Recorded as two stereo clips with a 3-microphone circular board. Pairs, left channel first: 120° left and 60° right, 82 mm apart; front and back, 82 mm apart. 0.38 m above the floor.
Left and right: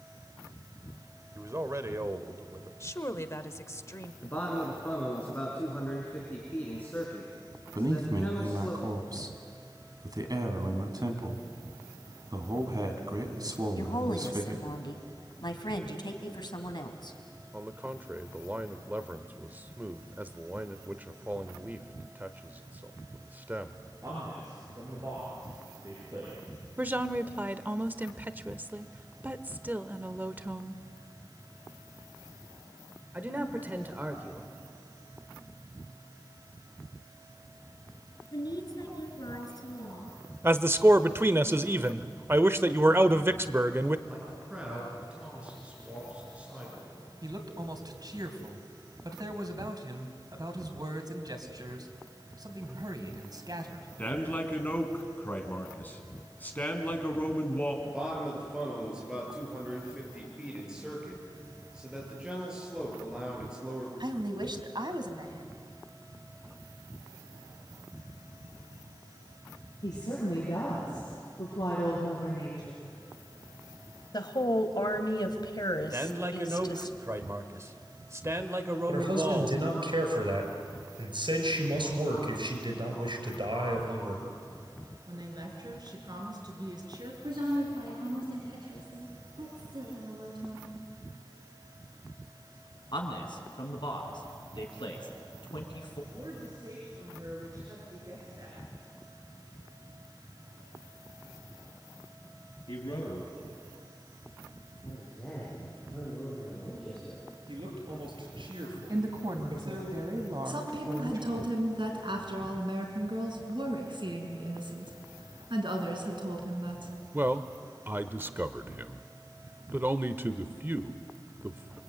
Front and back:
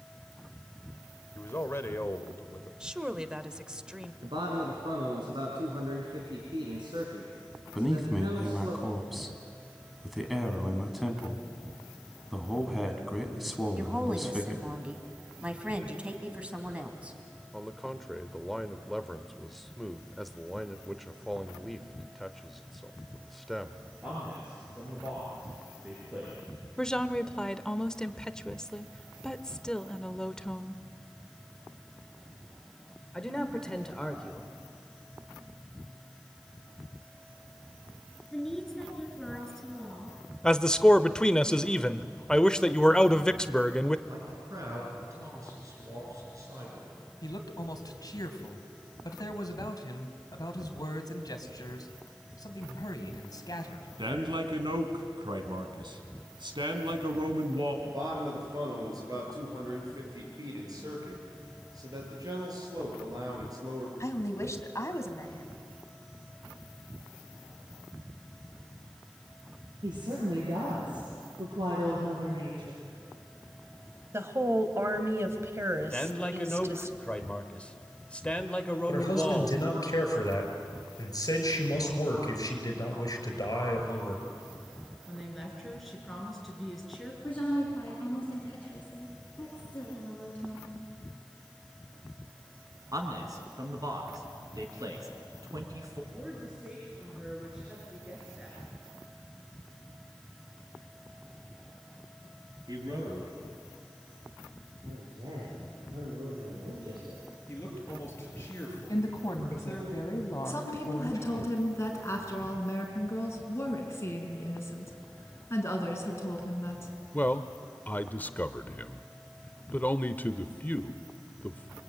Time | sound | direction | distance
1.4 | a man speaking | 40° right | 1.1 m
2.8 | a woman speaking | 105° left | 1.2 m
4.2 | a man speaking | 170° right | 3.5 m
7.8 | a man speaking | 90° right | 3 m
13.8 | a woman speaking | 105° left | 3 m
17.5 | a man speaking | 85° right | 1.0 m
24.0 | a man speaking | 105° right | 6.5 m
26.8 | a woman speaking | 65° right | 0.8 m
33.1 | a man speaking | 70° right | 1.5 m
38.3 | a woman speaking | 85° left | 6 m
40.4 | a man speaking | 70° right | 0.9 m
44.1 | a man speaking | 135° right | 6.5 m
47.2 | a man speaking | 30° right | 3 m
54.0 | a man speaking | 170° right | 3 m
57.8 | a man speaking | 140° right | 8 m
64.0 | a woman speaking | 50° right | 2.5 m
69.8 | a woman speaking | 165° left | 7 m
74.1 | a woman speaking | 130° left | 2 m
75.9 | a man speaking | 65° right | 1.7 m
78.9 | a man speaking | 45° right | 5.5 m
85.1 | a woman speaking | 90° right | 5 m
87.2 | a woman speaking | 70° right | 5 m
92.9 | a man speaking | 140° left | 5 m
96.1 | a woman speaking | 100° right | 5.5 m
102.7 | a man speaking | 140° left | 6.5 m
104.8 | a man speaking | 160° right | 9 m
107.5 | a man speaking | 65° right | 7.5 m
108.9 | a woman speaking | 45° right | 2 m
110.5 | a woman speaking | 55° right | 5 m
117.1 | a man speaking | 40° right | 0.8 m